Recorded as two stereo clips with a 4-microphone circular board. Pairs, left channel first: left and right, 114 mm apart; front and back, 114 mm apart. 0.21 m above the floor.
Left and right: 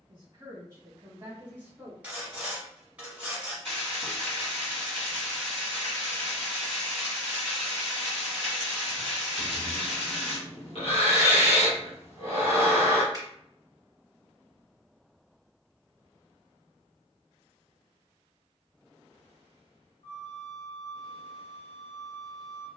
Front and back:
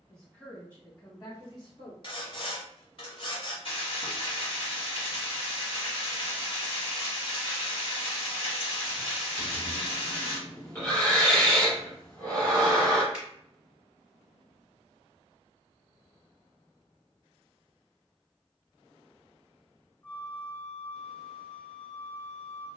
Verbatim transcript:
His courage had come back as he spoke.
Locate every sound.
0.1 s a woman speaking: 90° right, 1.0 m; by 1.9 s 15° right, 1.5 m
2.0 s sawing: 15° right, 1.1 m
3.6 s frying: 5° left, 1.7 m
9.4 s breathing: 65° left, 1.7 m
13.1 s a finger snap: 105° right, 1.2 m
20.0 s a flute: 75° left, 0.8 m